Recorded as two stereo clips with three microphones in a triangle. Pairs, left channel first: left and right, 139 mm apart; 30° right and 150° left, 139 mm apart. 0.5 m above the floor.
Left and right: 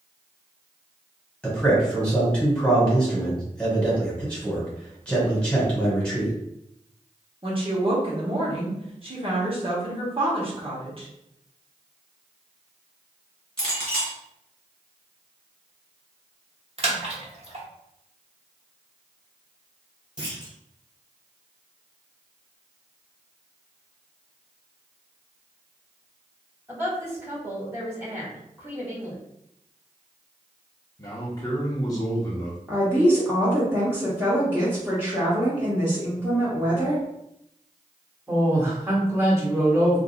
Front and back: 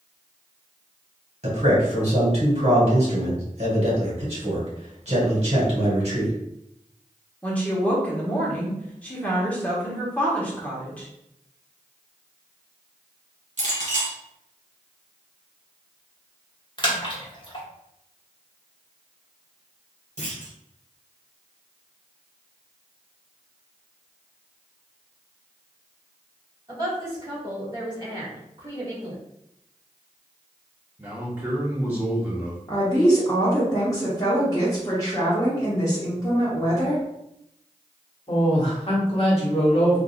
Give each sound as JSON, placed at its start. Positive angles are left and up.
{"t": 1.4, "sound": "a man speaking", "azimuth_deg": 170, "distance_m": 1.7}
{"t": 7.4, "sound": "a woman speaking", "azimuth_deg": -105, "distance_m": 1.1}
{"t": 13.6, "sound": "a clink", "azimuth_deg": 175, "distance_m": 1.9}
{"t": 16.8, "sound": "a splash", "azimuth_deg": -75, "distance_m": 1.1}
{"t": 20.2, "sound": "a clunk", "azimuth_deg": -35, "distance_m": 1.3}
{"t": 26.7, "sound": "a woman speaking", "azimuth_deg": -160, "distance_m": 1.9}
{"t": 31.0, "sound": "a man speaking", "azimuth_deg": 95, "distance_m": 0.7}
{"t": 32.7, "sound": "a woman speaking", "azimuth_deg": -35, "distance_m": 0.9}
{"t": 38.3, "sound": "a man speaking", "azimuth_deg": -25, "distance_m": 1.4}